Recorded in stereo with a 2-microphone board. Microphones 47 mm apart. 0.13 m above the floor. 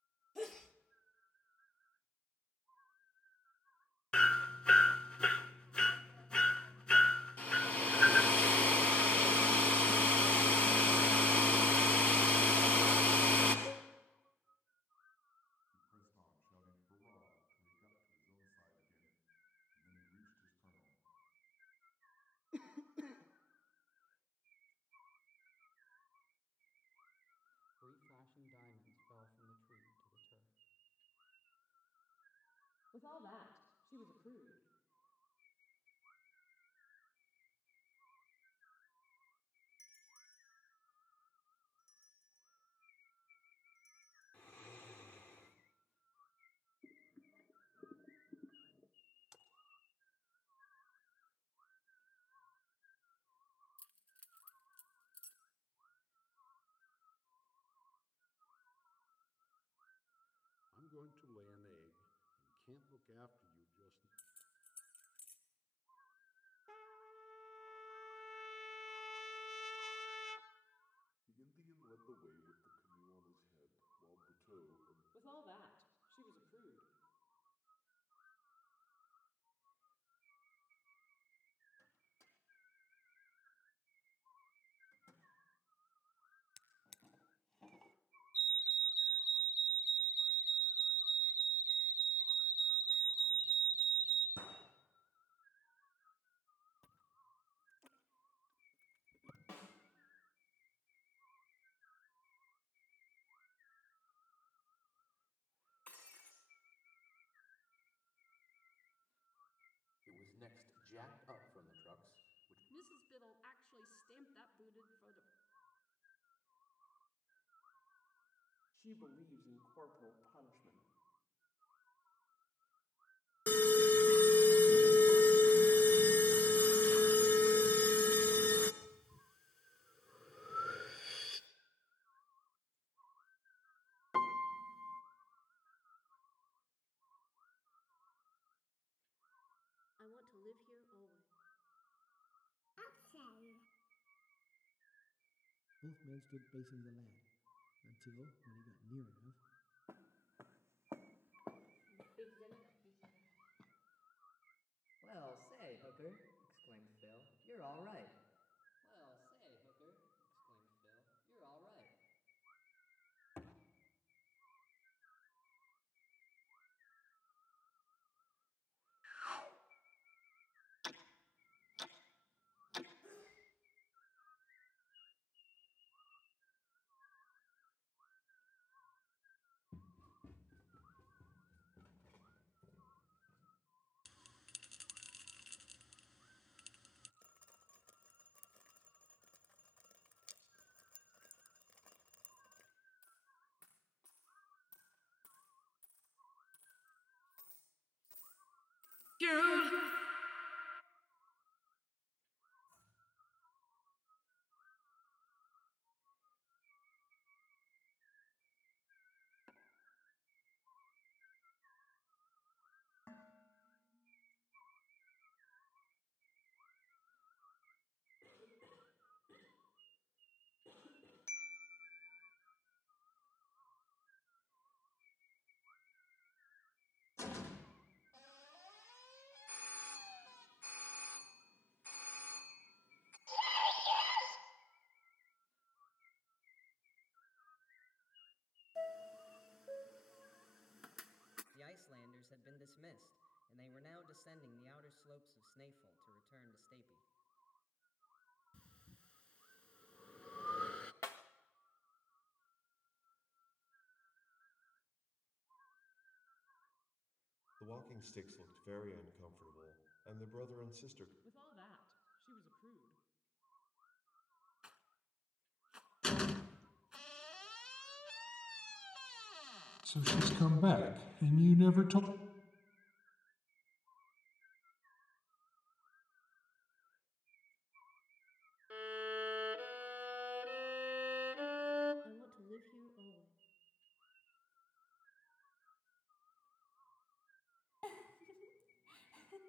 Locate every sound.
0.3 s a sneeze: 5° left (ahead or behind), 2 m
4.1 s hammering: 20° left (ahead or behind), 0.7 m
7.4 s a hair dryer: 35° left (ahead or behind), 3 m
13.7 s a cowbell: 60° left (ahead or behind), 2.5 m
15.7 s a man speaking: 50° left (ahead or behind), 8 m
22.5 s a cough: 10° right (ahead or behind), 1.6 m
27.8 s a man speaking: 45° left (ahead or behind), 3 m
32.9 s a woman speaking: 70° left (ahead or behind), 3.5 m
39.8 s a doorbell: 80° left, 8.5 m
44.3 s snoring: 55° left (ahead or behind), 3.5 m
46.8 s boiling: 40° left (ahead or behind), 0.7 m
49.3 s a splash: 10° right (ahead or behind), 1.1 m
53.8 s keys jangling: 25° left (ahead or behind), 0.9 m
60.7 s a man speaking: centre (ahead or behind), 1.2 m
64.2 s keys jangling: 35° left (ahead or behind), 2.5 m
66.7 s a trumpet: centre (ahead or behind), 1.2 m
71.3 s a man speaking: 75° left (ahead or behind), 4.5 m
75.1 s a woman speaking: 50° left (ahead or behind), 3 m
81.8 s a microwave: 70° left (ahead or behind), 4 m
86.6 s a drawer: 15° left (ahead or behind), 1.5 m
88.3 s a fire alarm: 50° left (ahead or behind), 4 m
94.4 s a gunshot: 40° left (ahead or behind), 4.5 m
96.8 s chewing: centre (ahead or behind), 1.6 m
99.5 s a snare drum: 55° left (ahead or behind), 9 m
105.9 s breaking glass: 30° left (ahead or behind), 6 m
110.1 s a man speaking: 35° left (ahead or behind), 4.5 m
112.7 s a woman speaking: 20° left (ahead or behind), 1.6 m
118.7 s a woman speaking: 75° left (ahead or behind), 6 m
123.5 s an alarm: 40° left (ahead or behind), 0.9 m
128.8 s breathing: 10° left (ahead or behind), 1.2 m
134.1 s a piano: 5° right (ahead or behind), 1.2 m
140.0 s a woman speaking: 20° left (ahead or behind), 1.3 m
142.8 s a child speaking: 30° left (ahead or behind), 0.8 m
145.8 s a man speaking: 5° right (ahead or behind), 1.7 m
149.9 s footsteps: 65° right (ahead or behind), 0.9 m; by 153.7 s 20° left (ahead or behind), 1.7 m
155.0 s a man speaking: 60° left (ahead or behind), 5 m
158.8 s a man speaking: 60° left (ahead or behind), 4 m
163.4 s a thud: 55° left (ahead or behind), 3 m
169.0 s a whoosh: 20° right (ahead or behind), 1.0 m
170.8 s ticking: centre (ahead or behind), 1.3 m
173.0 s a sneeze: 30° left (ahead or behind), 7 m
179.7 s running footsteps: 30° left (ahead or behind), 0.8 m; by 183.5 s 55° left (ahead or behind), 6 m
184.1 s a bell: 5° left (ahead or behind), 0.6 m
187.2 s dripping: 25° left (ahead or behind), 1.4 m
193.0 s a dropped coin: 80° left, 5.5 m
199.2 s singing: centre (ahead or behind), 0.6 m
202.7 s chopping: 40° left (ahead or behind), 5 m
209.5 s tapping: centre (ahead or behind), 1.6 m
213.1 s dishes clattering: 45° left (ahead or behind), 4.5 m
218.2 s a cough: 65° left (ahead or behind), 7.5 m
221.3 s a chime: 75° left (ahead or behind), 3 m
227.2 s a door slam: 70° left (ahead or behind), 4 m
229.5 s a doorbell: 40° left (ahead or behind), 2 m
233.3 s a scream: 35° left (ahead or behind), 4 m
238.8 s a chime: 5° right (ahead or behind), 0.9 m
241.5 s a man speaking: 5° left (ahead or behind), 1.4 m
248.5 s breathing: 25° left (ahead or behind), 0.7 m
251.0 s breaking glass: 75° left (ahead or behind), 1.7 m
257.6 s a man speaking: 40° left (ahead or behind), 2.5 m
261.2 s a woman speaking: 15° left (ahead or behind), 1.6 m
264.6 s a rattle: 20° right (ahead or behind), 0.7 m
266.0 s a door slam: 15° left (ahead or behind), 0.8 m
269.9 s a man speaking: 25° left (ahead or behind), 4.5 m
278.7 s a violin: 30° right (ahead or behind), 1.3 m
282.0 s a woman speaking: 30° left (ahead or behind), 3 m
287.8 s a giggle: 30° left (ahead or behind), 2.5 m